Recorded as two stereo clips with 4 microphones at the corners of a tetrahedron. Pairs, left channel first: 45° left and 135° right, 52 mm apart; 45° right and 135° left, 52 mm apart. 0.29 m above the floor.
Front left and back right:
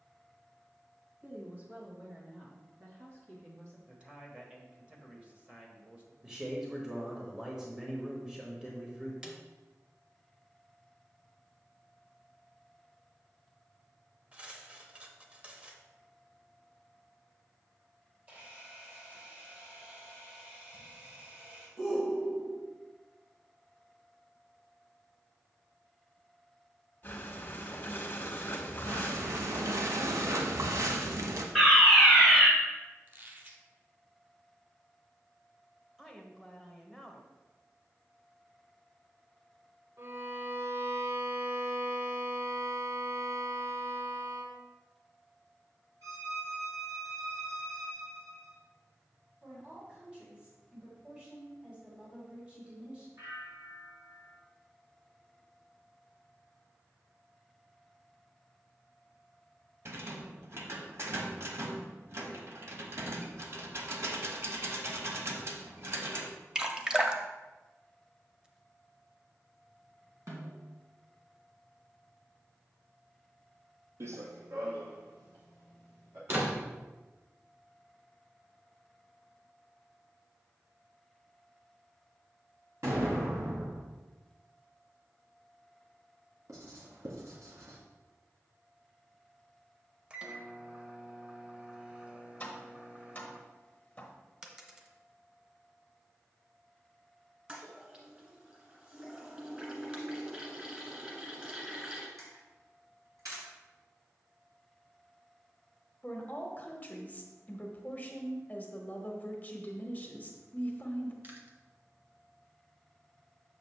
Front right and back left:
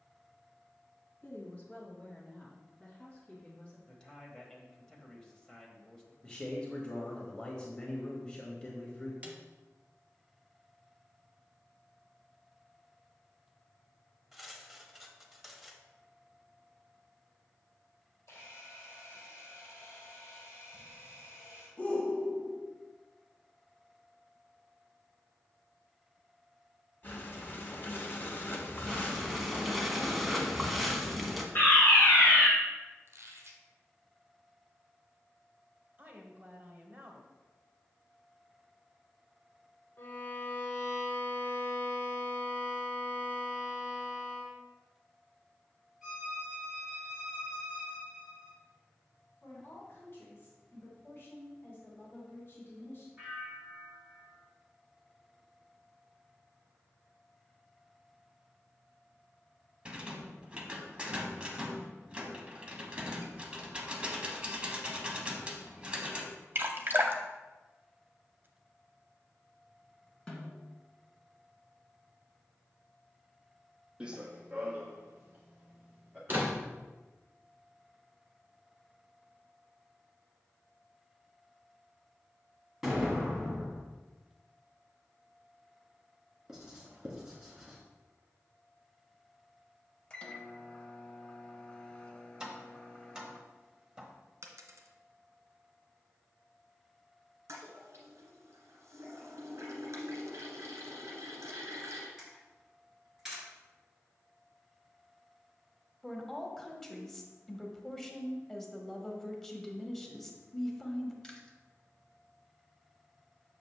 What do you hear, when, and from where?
1.2 s a woman speaking: 90° right, 1.9 m; by 3.8 s 105° right, 3 m
3.9 s a man speaking: 105° right, 1.3 m
6.2 s a man speaking: 80° right, 1.0 m
9.2 s a snare drum: 160° left, 0.8 m
14.3 s cutlery clinking: 145° right, 0.7 m
18.3 s a camera shutter: 80° right, 3 m
21.8 s a shout: 65° right, 1.4 m
27.0 s breathing: 5° right, 1.0 m
28.9 s breathing: 135° right, 0.9 m
31.6 s a fire alarm: 60° right, 2.5 m
33.1 s a squeak: 170° left, 0.9 m
36.0 s a woman speaking: 140° left, 1.1 m
40.0 s a violin: 90° right, 0.9 m
46.0 s a violin: 145° right, 3 m
49.4 s a woman speaking: 75° right, 2.5 m
53.2 s a bell: 150° right, 2.5 m
59.9 s a rattle: 160° right, 0.9 m
66.5 s dripping: 155° left, 0.6 m
70.3 s a snare drum: 115° right, 2 m
74.0 s running footsteps: 155° right, 0.5 m
76.3 s a door slam: 175° right, 1.8 m
82.8 s an explosion: 145° right, 1.8 m
86.5 s writing: 145° right, 1.8 m
90.1 s a microwave: 85° right, 0.8 m
92.4 s tapping: 75° left, 1.0 m
94.4 s a dropped coin: 145° left, 0.9 m
97.5 s a toilet flushing: 155° left, 1.5 m
102.2 s a camera shutter: 145° right, 2.5 m
106.0 s a woman speaking: 30° left, 1.0 m
111.2 s chewing: 110° right, 0.8 m